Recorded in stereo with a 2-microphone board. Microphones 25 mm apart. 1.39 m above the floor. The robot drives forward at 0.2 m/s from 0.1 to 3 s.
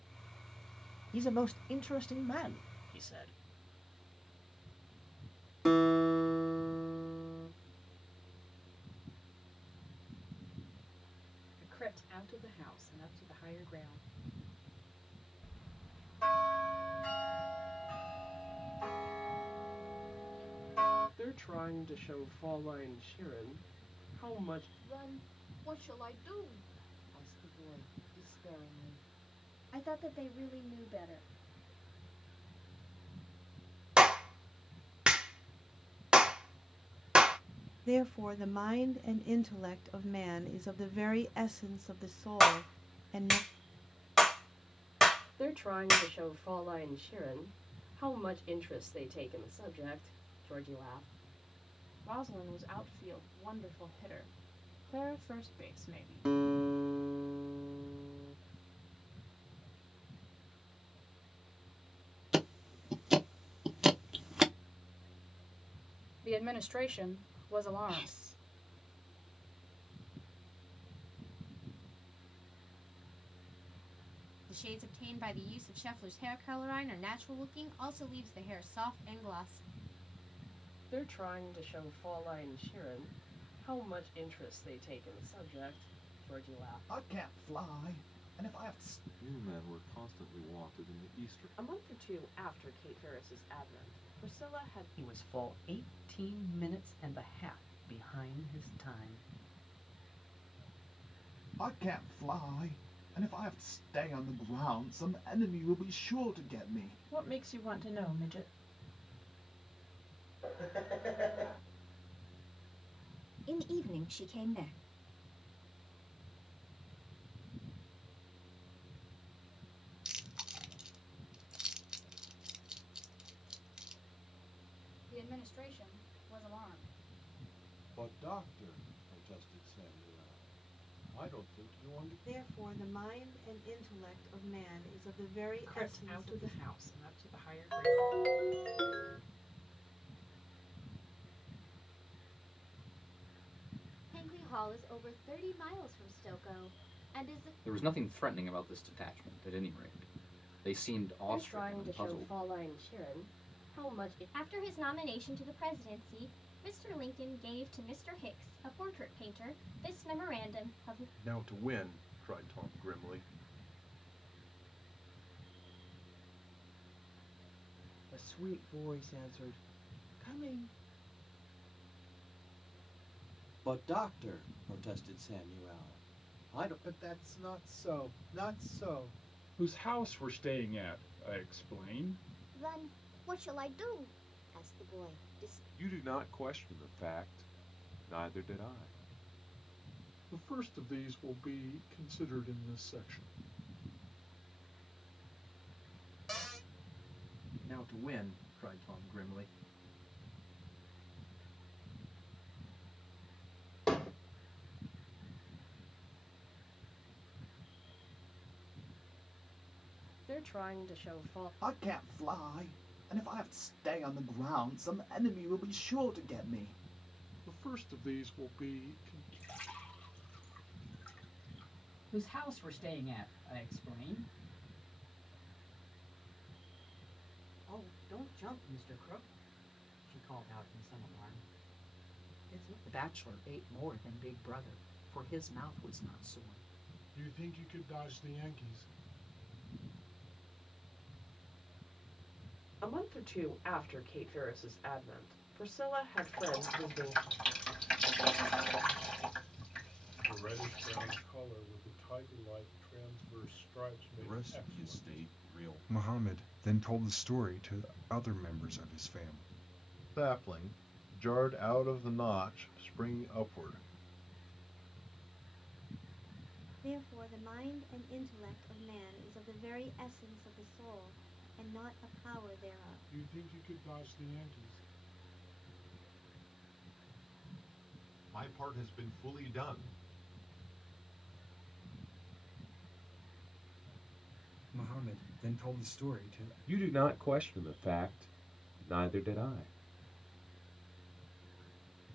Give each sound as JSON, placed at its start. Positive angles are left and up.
{"t": 1.1, "sound": "a man speaking", "side_deg": 50, "distance_m": 0.8}
{"t": 5.7, "sound": "a guitar", "side_deg": 5, "distance_m": 1.6}
{"t": 11.6, "sound": "a woman speaking", "side_deg": 25, "distance_m": 1.4}
{"t": 15.4, "sound": "a bell", "side_deg": 30, "distance_m": 2.0}
{"t": 21.2, "sound": "a woman speaking", "side_deg": 30, "distance_m": 1.4}
{"t": 24.8, "sound": "a woman speaking", "side_deg": 55, "distance_m": 1.2}
{"t": 29.7, "sound": "a woman speaking", "side_deg": 20, "distance_m": 1.1}
{"t": 34.0, "sound": "a clap", "side_deg": -45, "distance_m": 0.7}
{"t": 37.9, "sound": "a woman speaking", "side_deg": -20, "distance_m": 0.6}
{"t": 42.4, "sound": "a clap", "side_deg": 10, "distance_m": 1.4}
{"t": 45.4, "sound": "a woman speaking", "side_deg": -50, "distance_m": 1.1}
{"t": 52.1, "sound": "a woman speaking", "side_deg": -10, "distance_m": 0.9}
{"t": 56.2, "sound": "a guitar", "side_deg": -35, "distance_m": 0.9}
{"t": 62.3, "sound": "ticking", "side_deg": -15, "distance_m": 0.5}
{"t": 66.2, "sound": "a woman speaking", "side_deg": -40, "distance_m": 0.7}
{"t": 67.9, "sound": "whispering", "side_deg": -45, "distance_m": 0.9}
{"t": 74.5, "sound": "a woman speaking", "side_deg": -70, "distance_m": 0.9}
{"t": 80.9, "sound": "a woman speaking", "side_deg": 55, "distance_m": 2.0}
{"t": 86.9, "sound": "a man speaking", "side_deg": 60, "distance_m": 1.1}
{"t": 89.2, "sound": "a man speaking", "side_deg": 65, "distance_m": 1.6}
{"t": 91.6, "sound": "a woman speaking", "side_deg": 50, "distance_m": 1.2}
{"t": 95.0, "sound": "a man speaking", "side_deg": 65, "distance_m": 1.1}
{"t": 101.6, "sound": "a man speaking", "side_deg": 75, "distance_m": 1.0}
{"t": 107.1, "sound": "a woman speaking", "side_deg": 15, "distance_m": 1.5}
{"t": 110.4, "sound": "laughter", "side_deg": 45, "distance_m": 1.5}
{"t": 113.5, "sound": "a woman speaking", "side_deg": -10, "distance_m": 0.9}
{"t": 120.0, "sound": "chewing", "side_deg": -30, "distance_m": 0.7}
{"t": 125.1, "sound": "a woman speaking", "side_deg": 50, "distance_m": 2.0}
{"t": 128.0, "sound": "a man speaking", "side_deg": 55, "distance_m": 1.3}
{"t": 132.2, "sound": "a woman speaking", "side_deg": 30, "distance_m": 2.5}
{"t": 135.6, "sound": "a woman speaking", "side_deg": 30, "distance_m": 2.5}
{"t": 137.7, "sound": "a ringtone", "side_deg": 35, "distance_m": 1.8}
{"t": 144.1, "sound": "a woman speaking", "side_deg": 40, "distance_m": 1.2}
{"t": 147.7, "sound": "a man speaking", "side_deg": 55, "distance_m": 1.5}
{"t": 151.3, "sound": "a woman speaking", "side_deg": 40, "distance_m": 1.8}
{"t": 154.3, "sound": "a woman speaking", "side_deg": 20, "distance_m": 1.8}
{"t": 161.2, "sound": "a man speaking", "side_deg": -50, "distance_m": 0.8}
{"t": 168.1, "sound": "a woman speaking", "side_deg": 60, "distance_m": 1.0}
{"t": 173.7, "sound": "a man speaking", "side_deg": 5, "distance_m": 1.0}
{"t": 176.8, "sound": "a man speaking", "side_deg": 30, "distance_m": 1.4}
{"t": 179.6, "sound": "a man speaking", "side_deg": 55, "distance_m": 1.1}
{"t": 182.6, "sound": "a woman speaking", "side_deg": -40, "distance_m": 0.5}
{"t": 185.8, "sound": "a man speaking", "side_deg": 15, "distance_m": 0.7}
{"t": 190.3, "sound": "a man speaking", "side_deg": 30, "distance_m": 1.7}
{"t": 196.3, "sound": "a cupboard door", "side_deg": 5, "distance_m": 1.3}
{"t": 197.6, "sound": "a man speaking", "side_deg": 60, "distance_m": 1.7}
{"t": 203.9, "sound": "hammering", "side_deg": 20, "distance_m": 1.7}
{"t": 210.3, "sound": "a woman speaking", "side_deg": 20, "distance_m": 0.7}
{"t": 211.6, "sound": "a man speaking", "side_deg": -35, "distance_m": 0.8}
{"t": 217.5, "sound": "a man speaking", "side_deg": 30, "distance_m": 1.1}
{"t": 219.3, "sound": "a splash", "side_deg": 60, "distance_m": 1.5}
{"t": 222.1, "sound": "a man speaking", "side_deg": 30, "distance_m": 2.0}
{"t": 227.7, "sound": "a man speaking", "side_deg": 30, "distance_m": 2.5}
{"t": 232.8, "sound": "a woman speaking", "side_deg": 50, "distance_m": 0.9}
{"t": 237.2, "sound": "a man speaking", "side_deg": 35, "distance_m": 2.5}
{"t": 242.8, "sound": "a woman speaking", "side_deg": 45, "distance_m": 2.0}
{"t": 246.2, "sound": "dripping", "side_deg": 30, "distance_m": 2.0}
{"t": 250.3, "sound": "a man speaking", "side_deg": 50, "distance_m": 2.0}
{"t": 254.2, "sound": "a man speaking", "side_deg": -10, "distance_m": 1.3}
{"t": 255.9, "sound": "a man speaking", "side_deg": -10, "distance_m": 0.5}
{"t": 260.2, "sound": "a man speaking", "side_deg": 60, "distance_m": 0.7}
{"t": 266.8, "sound": "a woman speaking", "side_deg": -50, "distance_m": 1.0}
{"t": 273.1, "sound": "a man speaking", "side_deg": 60, "distance_m": 2.0}
{"t": 278.3, "sound": "a man speaking", "side_deg": 30, "distance_m": 2.5}
{"t": 284.7, "sound": "a man speaking", "side_deg": -30, "distance_m": 1.1}
{"t": 286.7, "sound": "a man speaking", "side_deg": -55, "distance_m": 0.6}